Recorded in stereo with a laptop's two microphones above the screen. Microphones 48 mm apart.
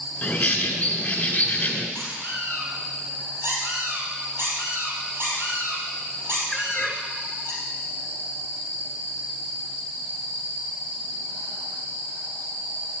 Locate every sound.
0.2 s a bird: 40° left (ahead or behind), 1.9 m
1.9 s a squeak: 55° right (ahead or behind), 4.5 m
6.5 s a cat meowing: 20° left (ahead or behind), 1.0 m